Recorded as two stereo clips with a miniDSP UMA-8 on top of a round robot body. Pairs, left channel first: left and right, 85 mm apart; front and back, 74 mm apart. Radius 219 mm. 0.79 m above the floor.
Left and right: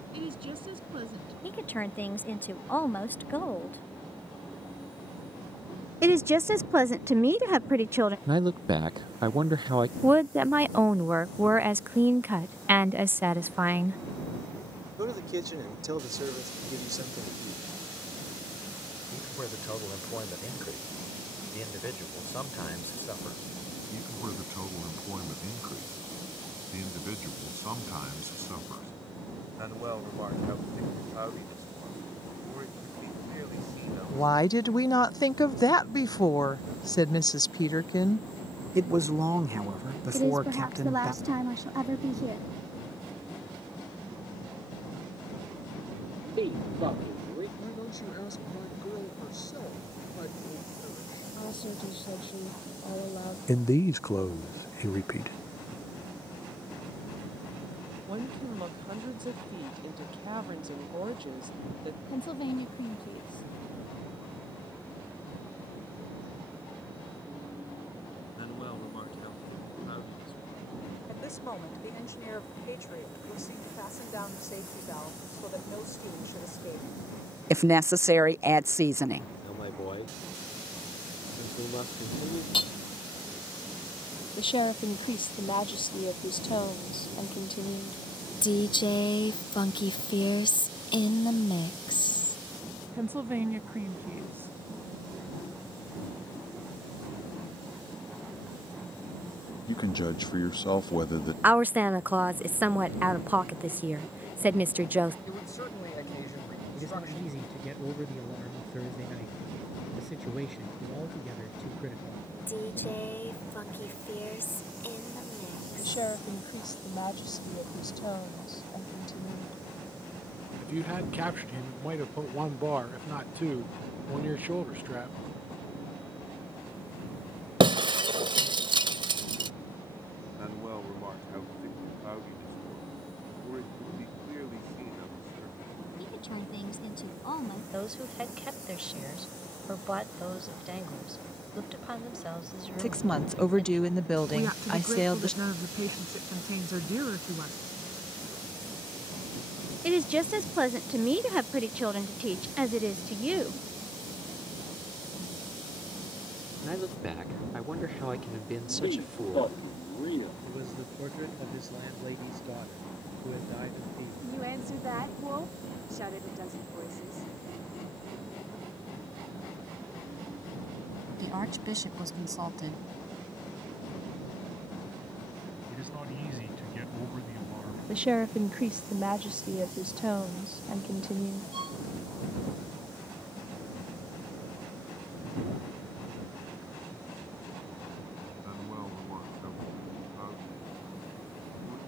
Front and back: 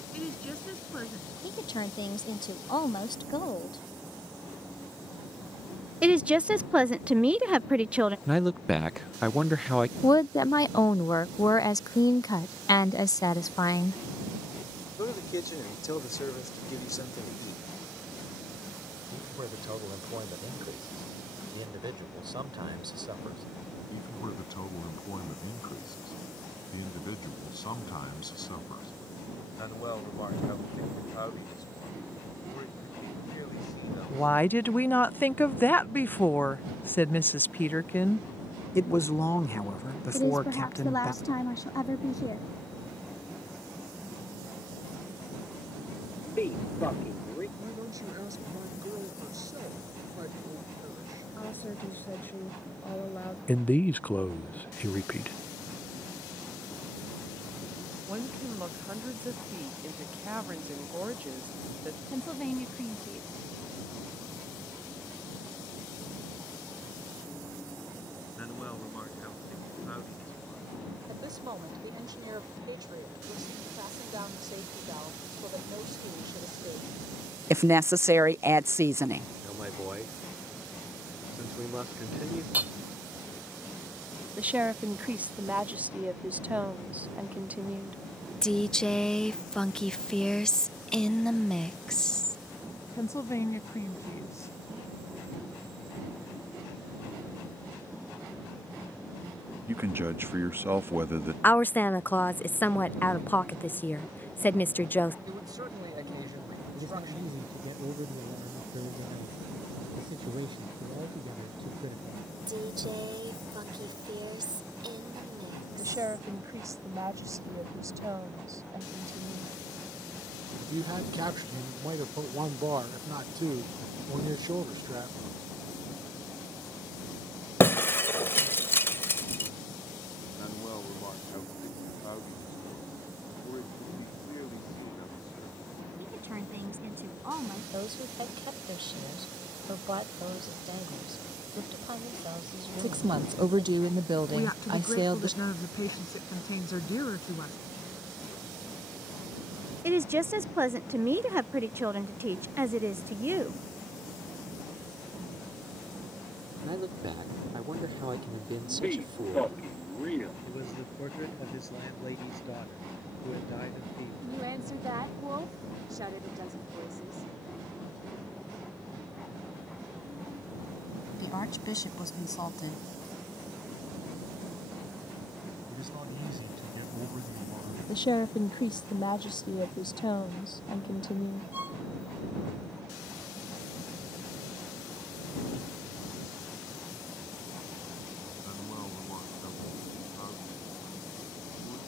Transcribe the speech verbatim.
It is just as pleasant. He could turn things into almost gold. It is just as pleasant to me to have pretty children. When I look back, I wonder how I would that my own work were as clean-cut and as satisfying. Go to the kitchen and tell the servants to give you something to eat. Even where the total employment increases, the individual sometimes suffers. Even where the total employment increases, the individual sometimes suffers. Manuel remarked how particularly cloudy this morning. We could clearly see them. Why did we not think of that before? Said Missus Peterkin. It was long, however, before Captain... It is perhaps the last time I shall ever be here. Be fucking Rick. Why don't you ask my girl herself? I will I'll search his section. All allowed. In these clothes, he repeated. One can look hundreds of feet into caverns and gorges that Pennsylvania cream cheese. Manuel remarked how proud he was. At this moment, the engineer of the Patriot was seen to fasten down the safety valve so that no steam should escape. If necessary, add seasoning. Now, my boy, since we must continue. The sheriff increased the majesty of his tones and continued. D J Funky Fierce in the mix. Pennsylvania cream cheese. You can judge for yourself whether the... Our Santa Claus is somewhat out of pocket this year, said Mister Joseph. It would certainly occasion reconstruction. It is not easy to get over the alarm of Thursday night. The situation is altogether too critical. D J Funky Fierce in the mix. The sheriff increased the majesty of his tones and continued. If you had captured him, you might have put one bar, if not two, on your shoulder strap. Manuel remarked how thick the cloudy was, or it could be clearly seen on the surface. He could turn things into almost those who had kept their share, or bought those of dangles. Six months overdue in the building. We ought to be I sailed that none of the patients it contains are dearer to us. It is just as pleasant to me to have pretty children to teach as it is to you. When I look back, I wonder how I can have been such a fool. Real. It was the portrait of his landlady's daughter, who had died of fever. You answered that, Wolf? Shouted a dozen voices. The Archbishop was consulted. It is not easy to get over the alarm. The sheriff increased the majesty of his tones and continued.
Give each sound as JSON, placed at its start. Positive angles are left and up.
{"t": 0.1, "sound": "a woman speaking", "azimuth_deg": -75}
{"t": 1.4, "sound": "a woman speaking", "azimuth_deg": 20}
{"t": 6.0, "sound": "a woman speaking", "azimuth_deg": -120}
{"t": 8.3, "sound": "a man speaking", "azimuth_deg": -90}
{"t": 10.0, "sound": "a woman speaking", "azimuth_deg": -30}
{"t": 15.0, "sound": "a man speaking", "azimuth_deg": -40}
{"t": 19.1, "sound": "a man speaking", "azimuth_deg": 160}
{"t": 23.9, "sound": "a man speaking", "azimuth_deg": -30}
{"t": 29.6, "sound": "a man speaking", "azimuth_deg": -35}
{"t": 34.1, "sound": "a woman speaking", "azimuth_deg": 60}
{"t": 38.8, "sound": "a man speaking", "azimuth_deg": -45}
{"t": 40.1, "sound": "a woman speaking", "azimuth_deg": -40}
{"t": 46.2, "sound": "a man speaking", "azimuth_deg": -65}
{"t": 47.6, "sound": "a woman speaking", "azimuth_deg": 135}
{"t": 51.4, "sound": "a woman speaking", "azimuth_deg": 65}
{"t": 53.5, "sound": "a man speaking", "azimuth_deg": 55}
{"t": 58.1, "sound": "a woman speaking", "azimuth_deg": -115}
{"t": 62.1, "sound": "a woman speaking", "azimuth_deg": 80}
{"t": 68.4, "sound": "a man speaking", "azimuth_deg": 70}
{"t": 71.1, "sound": "a woman speaking", "azimuth_deg": 150}
{"t": 77.5, "sound": "a woman speaking", "azimuth_deg": -135}
{"t": 79.4, "sound": "a man speaking", "azimuth_deg": 105}
{"t": 82.5, "sound": "hammering", "azimuth_deg": 110}
{"t": 84.4, "sound": "a woman speaking", "azimuth_deg": 110}
{"t": 88.4, "sound": "a woman speaking", "azimuth_deg": 80}
{"t": 92.9, "sound": "a woman speaking", "azimuth_deg": -35}
{"t": 99.7, "sound": "a man speaking", "azimuth_deg": 120}
{"t": 101.4, "sound": "a woman speaking", "azimuth_deg": -40}
{"t": 105.2, "sound": "a man speaking", "azimuth_deg": 145}
{"t": 106.8, "sound": "a man speaking", "azimuth_deg": -175}
{"t": 112.5, "sound": "a woman speaking", "azimuth_deg": 155}
{"t": 115.8, "sound": "a woman speaking", "azimuth_deg": 130}
{"t": 120.6, "sound": "a man speaking", "azimuth_deg": -160}
{"t": 127.6, "sound": "breaking glass", "azimuth_deg": -60}
{"t": 130.4, "sound": "a man speaking", "azimuth_deg": -30}
{"t": 136.0, "sound": "a woman speaking", "azimuth_deg": 115}
{"t": 137.7, "sound": "a woman speaking", "azimuth_deg": -170}
{"t": 142.8, "sound": "a woman speaking", "azimuth_deg": 170}
{"t": 144.3, "sound": "a woman speaking", "azimuth_deg": -40}
{"t": 149.8, "sound": "a woman speaking", "azimuth_deg": -155}
{"t": 156.6, "sound": "a man speaking", "azimuth_deg": -170}
{"t": 158.5, "sound": "a man speaking", "azimuth_deg": 75}
{"t": 160.4, "sound": "a man speaking", "azimuth_deg": -45}
{"t": 164.2, "sound": "a woman speaking", "azimuth_deg": -145}
{"t": 171.2, "sound": "a woman speaking", "azimuth_deg": -40}
{"t": 175.7, "sound": "a man speaking", "azimuth_deg": -165}
{"t": 177.9, "sound": "a woman speaking", "azimuth_deg": -15}
{"t": 181.5, "sound": "a violin", "azimuth_deg": -115}
{"t": 188.4, "sound": "a man speaking", "azimuth_deg": -35}